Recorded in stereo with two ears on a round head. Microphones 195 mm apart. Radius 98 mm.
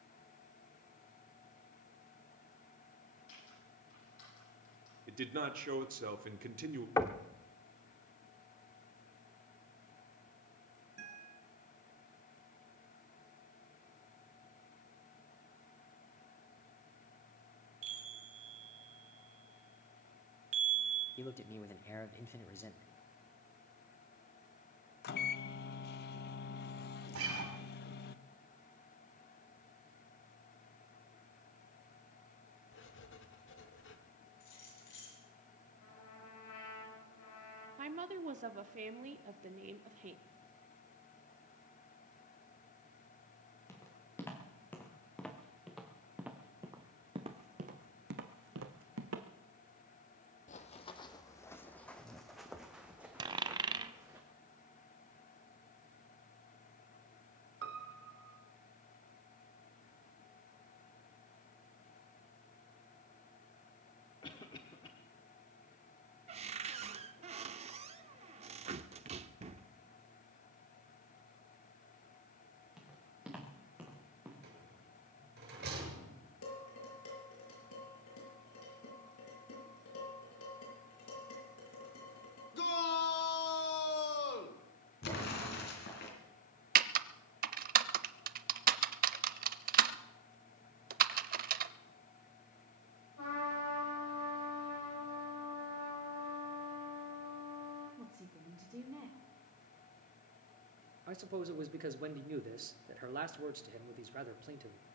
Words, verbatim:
It did not show itself in continual... He looked at me with an air of infinite resentment. My mother was of a family of the name of Hank. I suppose it was because Wendy knew this, that her last words to him were these rather plaintive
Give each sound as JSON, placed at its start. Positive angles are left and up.
{"t": 3.3, "sound": "typing on a keyboard", "side_deg": 60, "distance_m": 9.5}
{"t": 5.1, "sound": "a man speaking", "side_deg": -40, "distance_m": 1.1}
{"t": 7.0, "sound": "knocking", "side_deg": 15, "distance_m": 0.8}
{"t": 11.0, "sound": "a guitar", "side_deg": -75, "distance_m": 6.0}
{"t": 17.8, "sound": "a chime", "side_deg": -65, "distance_m": 2.5}
{"t": 21.2, "sound": "a man speaking", "side_deg": 10, "distance_m": 0.7}
{"t": 25.0, "sound": "a microwave", "side_deg": 45, "distance_m": 0.6}
{"t": 27.1, "sound": "a guitar", "side_deg": -70, "distance_m": 5.5}
{"t": 32.7, "sound": "writing", "side_deg": 60, "distance_m": 1.4}
{"t": 34.4, "sound": "keys jangling", "side_deg": 65, "distance_m": 6.0}
{"t": 35.8, "sound": "a trumpet", "side_deg": 80, "distance_m": 5.5}
{"t": 37.8, "sound": "a woman speaking", "side_deg": -35, "distance_m": 1.0}
{"t": 43.7, "sound": "footsteps", "side_deg": 15, "distance_m": 3.5}
{"t": 50.5, "sound": "running footsteps", "side_deg": 35, "distance_m": 1.0}
{"t": 53.2, "sound": "a dropped coin", "side_deg": -20, "distance_m": 0.6}
{"t": 57.6, "sound": "a piano", "side_deg": -50, "distance_m": 1.0}
{"t": 64.2, "sound": "a cough", "side_deg": 20, "distance_m": 1.1}
{"t": 66.3, "sound": "a cupboard door", "side_deg": -30, "distance_m": 0.5}
{"t": 72.8, "sound": "footsteps", "side_deg": -5, "distance_m": 4.5}
{"t": 74.4, "sound": "a rattle", "side_deg": -50, "distance_m": 7.5}
{"t": 76.4, "sound": "dishes clattering", "side_deg": 75, "distance_m": 7.0}
{"t": 82.5, "sound": "a shout", "side_deg": 50, "distance_m": 1.7}
{"t": 85.0, "sound": "an explosion", "side_deg": 50, "distance_m": 3.0}
{"t": 86.8, "sound": "typing on a keyboard", "side_deg": -40, "distance_m": 0.6}
{"t": 93.2, "sound": "a trumpet", "side_deg": 90, "distance_m": 9.0}
{"t": 98.0, "sound": "a woman speaking", "side_deg": -15, "distance_m": 1.7}
{"t": 101.1, "sound": "a man speaking", "side_deg": -40, "distance_m": 0.9}